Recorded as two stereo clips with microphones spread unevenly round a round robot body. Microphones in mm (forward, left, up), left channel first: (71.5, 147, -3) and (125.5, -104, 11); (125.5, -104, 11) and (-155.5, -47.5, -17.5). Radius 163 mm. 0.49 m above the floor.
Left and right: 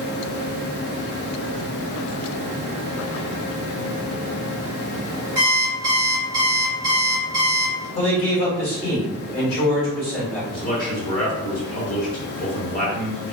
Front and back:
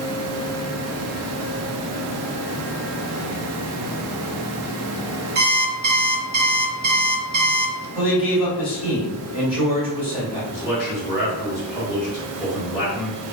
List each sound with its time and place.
5.3 s an alarm clock: 165° right, 1.1 m
8.0 s a man speaking: 95° left, 1.9 m
10.5 s a man speaking: 95° left, 1.4 m